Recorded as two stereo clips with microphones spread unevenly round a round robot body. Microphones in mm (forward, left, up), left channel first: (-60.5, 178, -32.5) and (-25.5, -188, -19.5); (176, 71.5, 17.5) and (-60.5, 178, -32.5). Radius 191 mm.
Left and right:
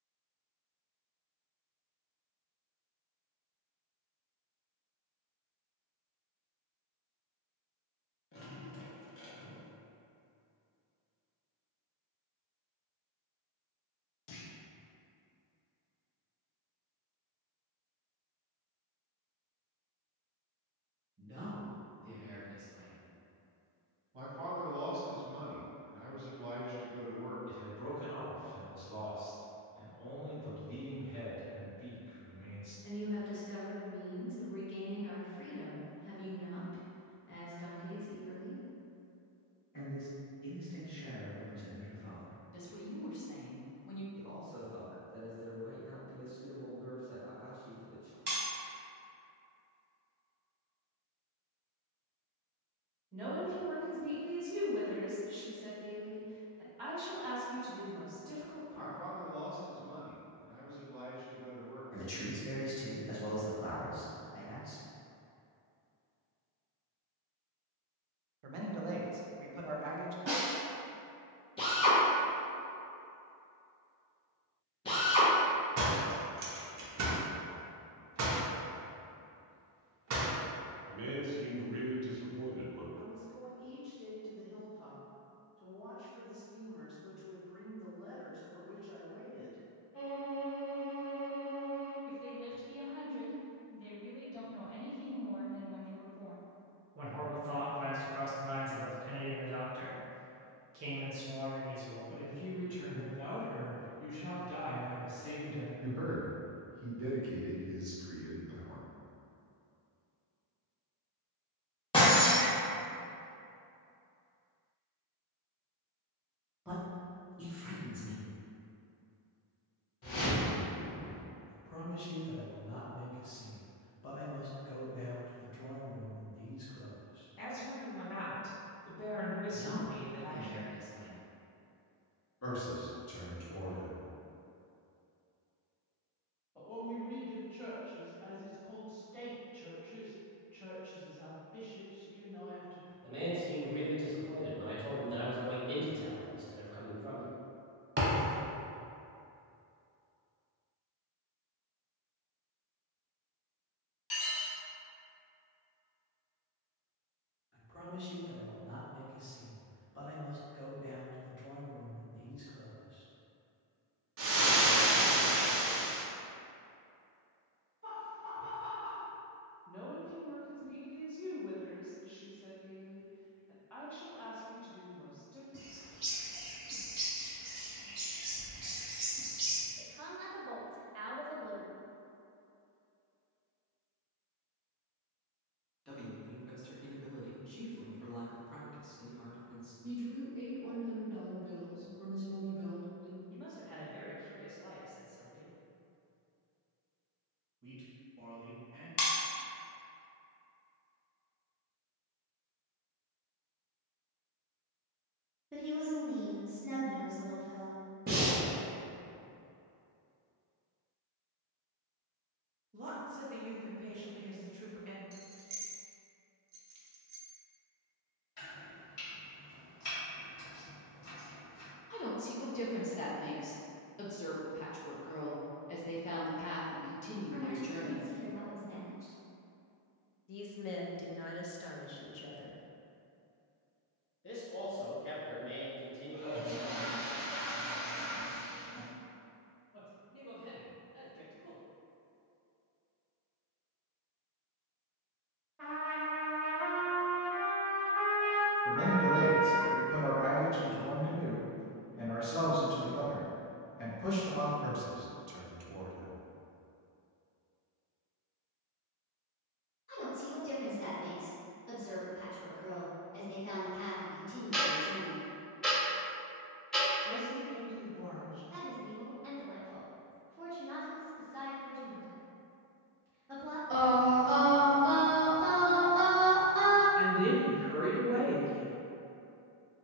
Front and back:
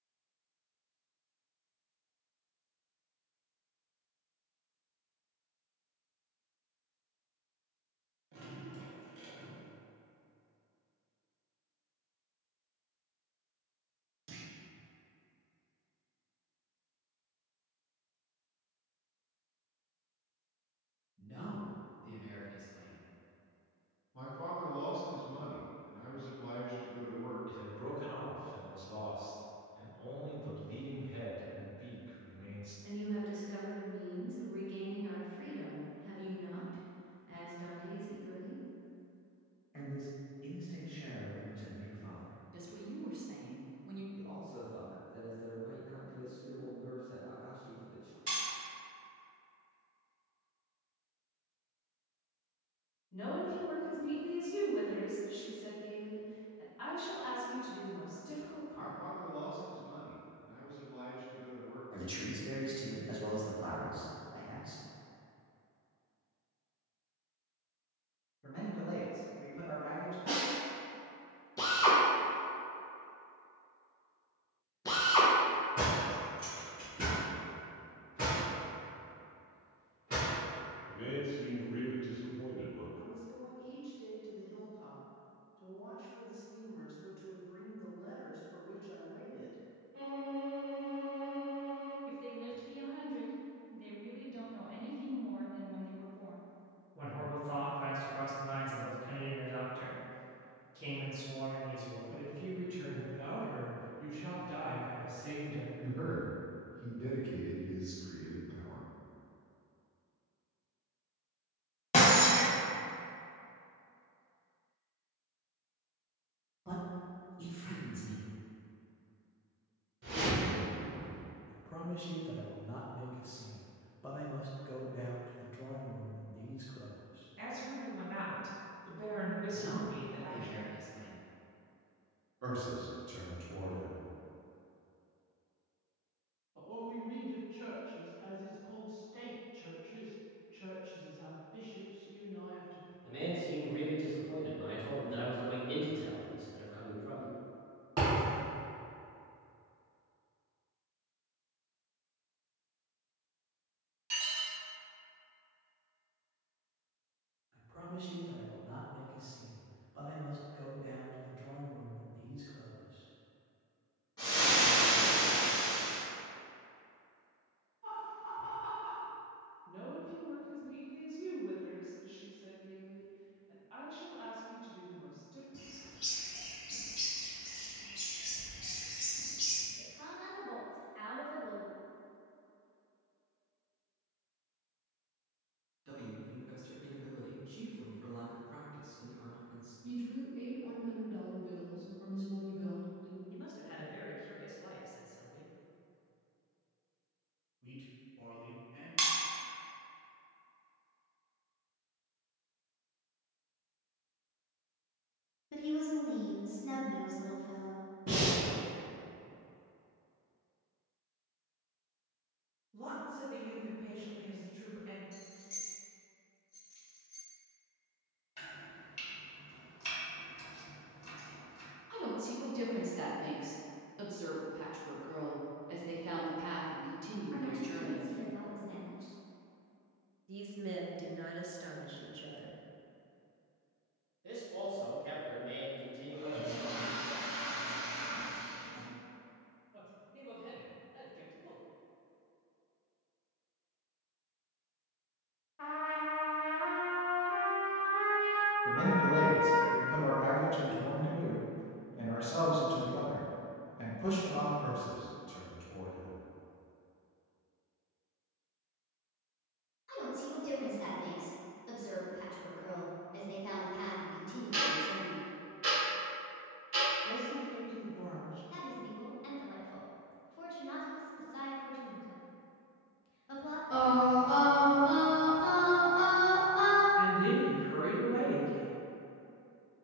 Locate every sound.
8.3 s dripping: 150° left, 1.0 m
14.3 s a clunk: 110° left, 0.6 m
21.2 s a man speaking: 150° right, 1.6 m
24.1 s a man speaking: 70° right, 0.9 m
27.5 s a man speaking: 140° left, 1.4 m
32.8 s a woman speaking: 145° left, 0.9 m
39.7 s a man speaking: 35° left, 1.3 m
42.5 s a woman speaking: 105° left, 0.7 m
44.1 s a man speaking: 170° right, 1.4 m
48.3 s breaking glass: 150° right, 1.3 m
53.1 s a woman speaking: 15° right, 1.2 m
58.8 s a man speaking: 45° right, 1.2 m
61.9 s a man speaking: 85° left, 1.1 m
68.4 s a man speaking: 85° right, 0.6 m
70.3 s a snare drum: 145° right, 1.6 m
71.6 s a drill: 60° left, 0.6 m
75.8 s a door slam: 135° right, 0.6 m
80.9 s a man speaking: 75° right, 0.7 m
83.0 s a woman speaking: 5° left, 0.8 m
89.9 s a violin: 145° left, 1.3 m
92.1 s a woman speaking: 110° left, 1.3 m
97.0 s a man speaking: 135° right, 0.8 m
102.1 s a woman speaking: 145° left, 1.8 m
105.8 s a man speaking: 120° right, 0.8 m
111.9 s breaking glass: 20° left, 0.6 m
116.7 s a man speaking: 175° right, 0.8 m
120.0 s a whoosh: 120° left, 1.1 m
121.5 s a man speaking: 65° left, 0.5 m
127.4 s a woman speaking: 115° left, 1.4 m
129.5 s a man speaking: 45° left, 1.3 m
132.4 s a man speaking: 145° left, 1.2 m
136.6 s a woman speaking: straight behind, 1.3 m
143.0 s a man speaking: 160° right, 1.4 m
148.0 s a thud: 125° right, 0.9 m
154.1 s dishes clattering: 130° left, 0.9 m
157.5 s a man speaking: 155° left, 1.3 m
164.2 s frying: 110° right, 0.5 m
167.8 s laughter: 145° right, 1.5 m
169.7 s a woman speaking: 175° left, 0.7 m
175.5 s a bird: 45° right, 1.2 m
179.8 s a woman speaking: 90° right, 0.7 m
185.8 s a man speaking: straight behind, 1.1 m
189.8 s a woman speaking: 165° right, 1.3 m
193.3 s a man speaking: 10° left, 0.7 m
197.6 s a man speaking: 145° right, 1.1 m
199.0 s breaking glass: 115° left, 0.7 m
205.5 s a woman speaking: 5° left, 0.8 m
208.1 s breathing: 150° right, 0.9 m
212.7 s a woman speaking: 150° right, 0.7 m
215.1 s keys jangling: 55° right, 0.5 m
218.4 s chopping: 45° left, 1.3 m
221.9 s a woman speaking: 165° left, 0.5 m
227.3 s a woman speaking: 15° left, 1.2 m
230.3 s a woman speaking: 125° left, 0.5 m
234.2 s a man speaking: 155° left, 1.0 m
236.1 s a toilet flushing: 65° left, 0.8 m
239.7 s a man speaking: 125° left, 1.1 m
245.6 s a trumpet: 5° left, 0.9 m
248.7 s a man speaking: 45° left, 0.8 m
254.6 s a man speaking: 65° right, 0.5 m
259.9 s a woman speaking: 35° left, 1.1 m
264.5 s ticking: 175° right, 0.5 m
267.1 s a woman speaking: 5° left, 0.9 m
268.5 s a woman speaking: straight ahead, 0.7 m
273.7 s singing: 80° right, 0.8 m
277.0 s a woman speaking: 130° right, 1.2 m